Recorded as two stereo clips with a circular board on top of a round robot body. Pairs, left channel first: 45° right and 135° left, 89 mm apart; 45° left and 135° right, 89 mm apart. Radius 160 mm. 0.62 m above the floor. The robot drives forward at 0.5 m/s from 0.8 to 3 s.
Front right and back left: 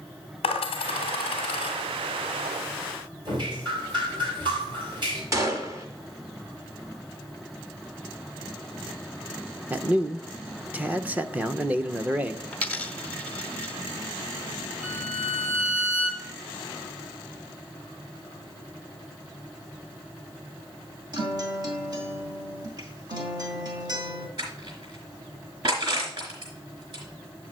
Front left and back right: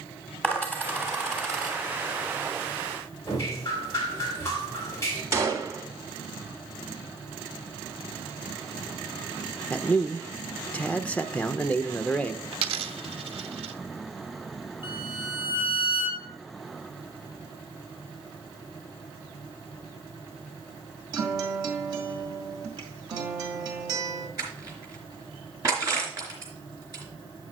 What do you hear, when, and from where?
0.4 s a dropped coin: 35° right, 1.3 m; by 1.8 s 55° right, 1.0 m
3.2 s dripping: 105° left, 3.5 m
5.3 s a gunshot: straight behind, 1.6 m
9.7 s a man speaking: 95° left, 0.8 m
12.5 s a dropped coin: 125° right, 0.7 m
14.8 s a violin: 70° left, 2 m
21.1 s a guitar: straight behind, 2 m
24.4 s crushing: 165° left, 4 m